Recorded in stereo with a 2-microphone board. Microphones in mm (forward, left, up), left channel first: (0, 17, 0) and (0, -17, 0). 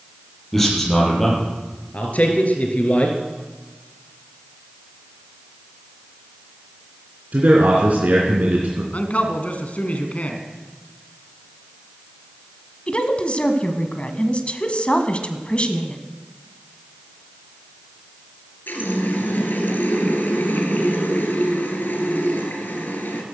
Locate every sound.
0.5 s a man speaking: 5° left (ahead or behind), 6.5 m
1.9 s a man speaking: 45° left (ahead or behind), 3 m
7.3 s a man speaking: 45° right (ahead or behind), 2.5 m
8.9 s a man speaking: 40° left (ahead or behind), 2 m
12.9 s a woman speaking: 35° left (ahead or behind), 1.5 m
18.7 s a running tap: 65° left (ahead or behind), 2.5 m